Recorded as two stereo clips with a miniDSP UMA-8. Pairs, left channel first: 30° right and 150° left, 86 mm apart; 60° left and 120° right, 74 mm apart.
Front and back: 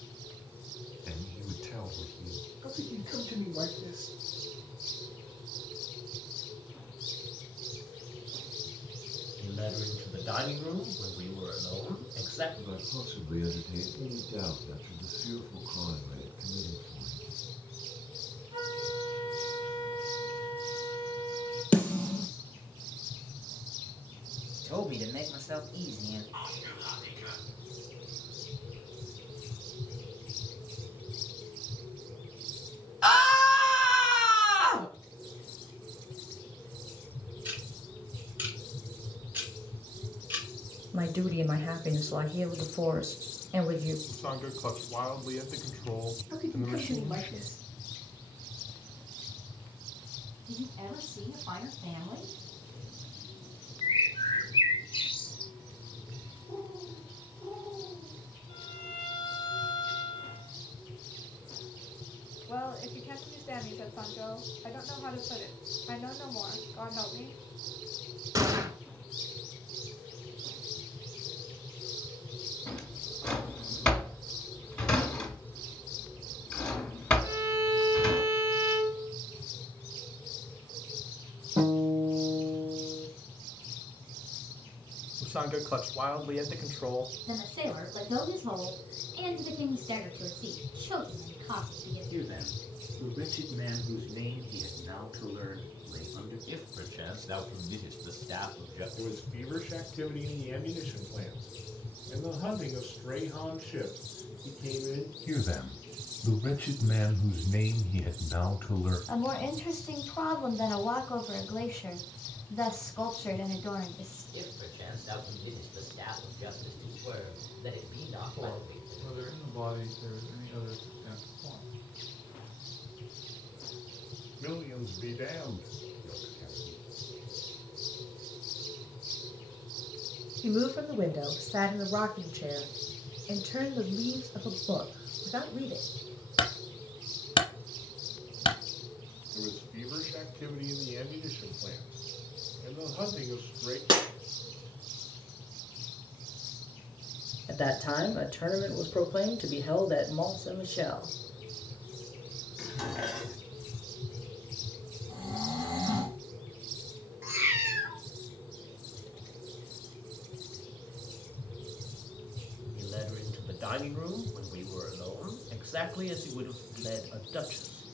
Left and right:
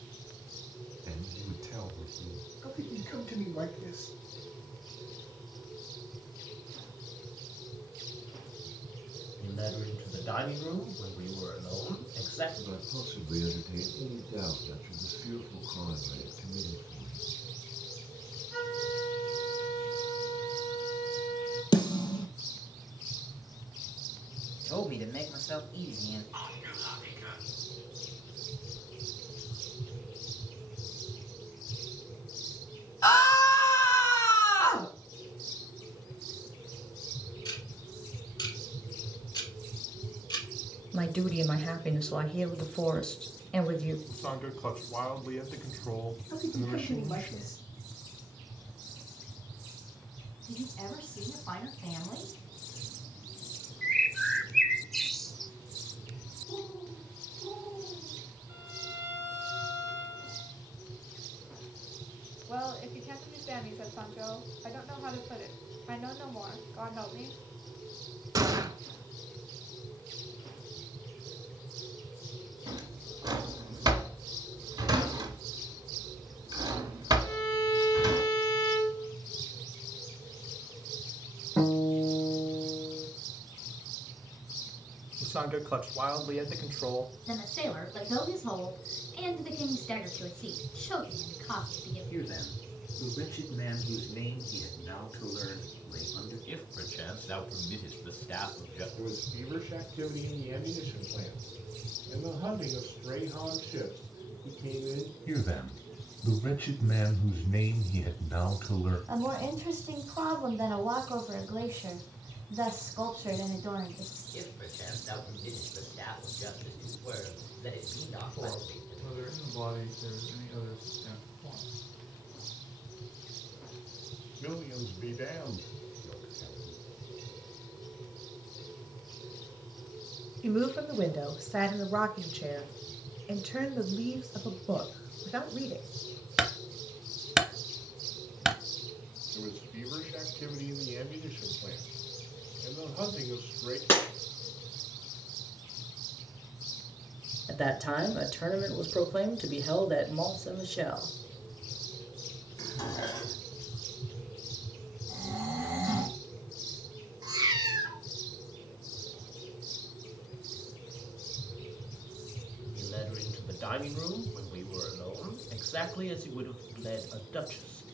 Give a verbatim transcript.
And he would tell what he... How could you come to me like this? You led her into the dining room when we were alone, exactly. Could I possibly entertain any doubt after this fearful crime I had committed for you? Told me to make myself easy and... Ah! My duty and my happiness lie here with the forest, and with you. Sangha clutched wildly at the control, and the machine like this. Have you ever seen a finer family? Well, if you can't understand me, said Sancho, I don't know how to put it. I know no more. God help me. Usanga clutched wildly at the control. Then the sailor let go his hold, and the king staggered to a seat, choking and coughing to get... Here then, the wretched man whose name he had now to learn lay under... If perchance thou permittest the staff of Jeff... There was feverish activity in the ammunition plant, and the hunting of stray Han ships. He came in... Here then, the wretched man whose name he had now to learn... A more interesting problem than a walk over a glacier, thus sculptured and adorned is... If perchance thou permittest the staff of justice to swerve, let it be not by the weight of... Whether in the body there is any other substantial form. Millions be damned, yelled the captain. He moved from the window, sat in a rocking chair, and turned the leaves of a book without reading. There was feverish activity in the ammunition plant, and the hunting of stray... At that time, a tournament was proclaimed to be held at Mont Saint-Michel. He led her into the dining room when we were alone, exactly as he would have led a duchess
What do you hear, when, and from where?
1.1 s a man speaking: 125° right, 1.9 m
2.6 s a man speaking: 120° left, 4 m
9.4 s a man speaking: 85° left, 1.7 m
12.6 s a man speaking: 155° right, 2.5 m
18.5 s a flute: 155° left, 1.6 m
21.7 s a snare drum: 45° left, 1.9 m
24.6 s a man speaking: 110° left, 1.6 m
26.3 s whispering: 165° right, 3 m
33.0 s a scream: 70° left, 1.4 m
37.5 s ticking: 85° left, 1.8 m
40.9 s a woman speaking: 130° left, 1.0 m
44.1 s a man speaking: 25° left, 1.0 m
46.3 s a man speaking: 85° left, 2.5 m
50.5 s a woman speaking: 130° left, 3 m
53.8 s a bird: 25° right, 0.5 m
56.5 s a bird: 115° left, 4 m
58.5 s a violin: 175° right, 4 m
62.5 s a woman speaking: 55° right, 1.3 m
68.3 s a gunshot: 160° right, 0.5 m
72.7 s a drawer: 105° right, 1.7 m
77.2 s a violin: 95° left, 1.6 m
81.6 s a guitar: 130° left, 3 m
85.2 s a man speaking: 150° right, 0.9 m
87.3 s a woman speaking: 140° left, 2.5 m
92.1 s a man speaking: 110° left, 3 m
96.5 s a man speaking: 120° left, 1.4 m
99.0 s a man speaking: 115° right, 1.5 m
105.3 s a man speaking: 25° left, 1.3 m
109.1 s a woman speaking: 100° right, 1.8 m
114.3 s a man speaking: 120° left, 4 m
118.4 s a man speaking: 110° left, 3.5 m
124.4 s a man speaking: 25° left, 1.2 m
130.4 s a woman speaking: 165° left, 1.0 m
136.4 s a clunk: 35° right, 0.7 m
139.3 s a man speaking: 165° right, 1.5 m
143.9 s breaking glass: 120° left, 2 m
147.5 s a man speaking: 35° right, 1.0 m
152.6 s dishes clattering: 65° left, 1.4 m
155.1 s snoring: straight behind, 2.5 m
157.2 s a cat meowing: 150° right, 1.1 m
162.8 s a man speaking: 100° left, 1.3 m